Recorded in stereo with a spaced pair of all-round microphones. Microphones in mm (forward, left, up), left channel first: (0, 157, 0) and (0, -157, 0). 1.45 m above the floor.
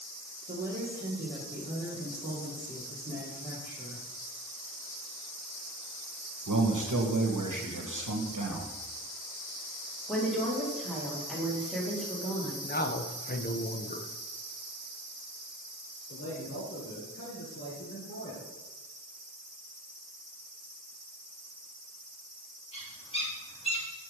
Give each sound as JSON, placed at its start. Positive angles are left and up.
{"t": 0.5, "sound": "a woman speaking", "side_deg": -25, "distance_m": 1.4}
{"t": 6.5, "sound": "a man speaking", "side_deg": -70, "distance_m": 1.1}
{"t": 10.1, "sound": "a woman speaking", "side_deg": 0, "distance_m": 1.9}
{"t": 12.6, "sound": "a man speaking", "side_deg": 30, "distance_m": 0.6}
{"t": 16.1, "sound": "a man speaking", "side_deg": 50, "distance_m": 1.2}
{"t": 22.7, "sound": "a bird", "side_deg": 20, "distance_m": 1.2}